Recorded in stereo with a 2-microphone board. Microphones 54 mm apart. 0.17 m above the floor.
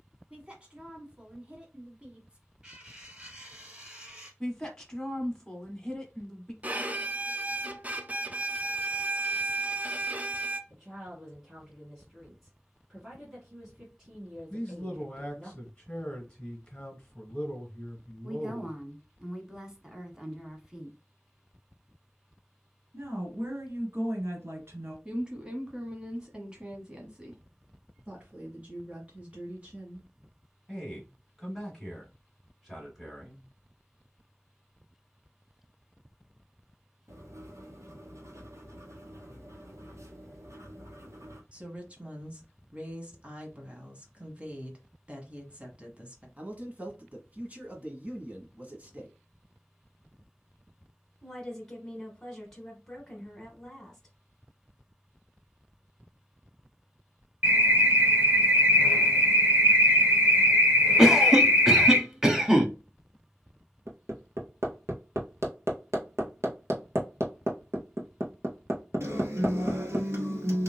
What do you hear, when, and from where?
0.3 s a woman speaking: 20° right (ahead or behind), 1.6 m
2.6 s cutlery clinking: 15° right (ahead or behind), 2 m
4.4 s a woman speaking: 15° left (ahead or behind), 1.0 m
6.6 s a violin: 30° right (ahead or behind), 0.6 m
10.7 s a woman speaking: 10° right (ahead or behind), 1.6 m
14.5 s a man speaking: 15° left (ahead or behind), 1.3 m
18.2 s a woman speaking: 10° right (ahead or behind), 1.3 m
22.9 s a woman speaking: 55° right (ahead or behind), 1.9 m
25.1 s a woman speaking: 15° right (ahead or behind), 1.0 m
28.1 s a woman speaking: 25° right (ahead or behind), 1.6 m
30.7 s a man speaking: 5° right (ahead or behind), 1.6 m
37.1 s writing: 80° right, 1.2 m
41.5 s a woman speaking: 25° right (ahead or behind), 1.2 m
46.4 s a man speaking: 30° right (ahead or behind), 1.4 m
51.2 s a woman speaking: 10° left (ahead or behind), 1.1 m
57.4 s an alarm: 35° right (ahead or behind), 2 m
61.0 s a cough: 10° right (ahead or behind), 1.1 m
63.9 s hammering: 60° right (ahead or behind), 1.1 m
69.0 s a guitar: 60° right (ahead or behind), 1.5 m